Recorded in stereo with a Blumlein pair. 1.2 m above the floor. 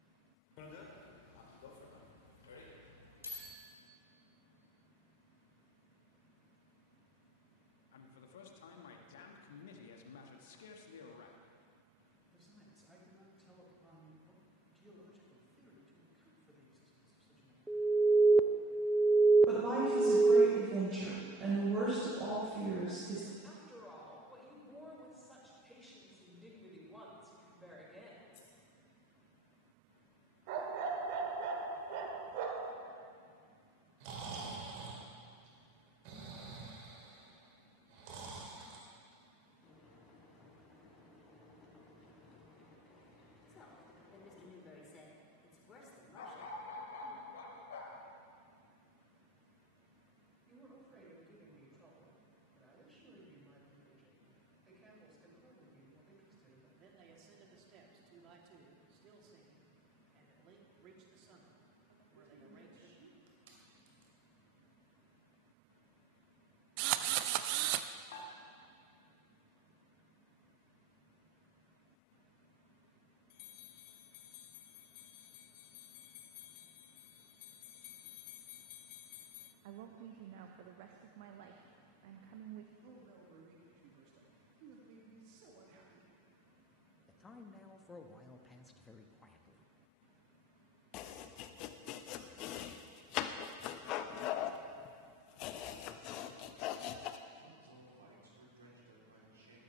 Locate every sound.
0.6 s a bicycle bell: 45° left, 3 m; by 3.5 s 80° left, 3 m
7.9 s a man speaking: 60° left, 1.8 m
12.3 s a man speaking: straight ahead, 5.5 m
17.7 s an alarm: 5° right, 0.6 m
19.5 s a woman speaking: 25° right, 4.5 m
23.4 s a woman speaking: straight ahead, 5.5 m
28.3 s scissors: 45° left, 3 m
30.5 s a dog barking: 50° right, 1.9 m
34.0 s snoring: 45° right, 3 m
39.6 s boiling: 25° left, 3 m
43.5 s a woman speaking: 25° left, 4 m
46.2 s a dog barking: 60° left, 2.5 m
50.5 s a woman speaking: 20° right, 6 m
56.8 s a man speaking: 35° right, 3 m
61.9 s a woman speaking: 65° right, 3.5 m
63.3 s crushing: 55° right, 2.5 m
66.8 s a drill: 45° right, 0.7 m
68.1 s dishes clattering: 50° left, 2.5 m
73.3 s a bell: 50° left, 0.8 m
79.6 s a woman speaking: 50° right, 1.1 m
82.8 s a man speaking: 45° right, 2 m
87.1 s a man speaking: 15° left, 1.4 m
90.9 s chopping: 40° left, 0.8 m
97.4 s a man speaking: 70° right, 3.5 m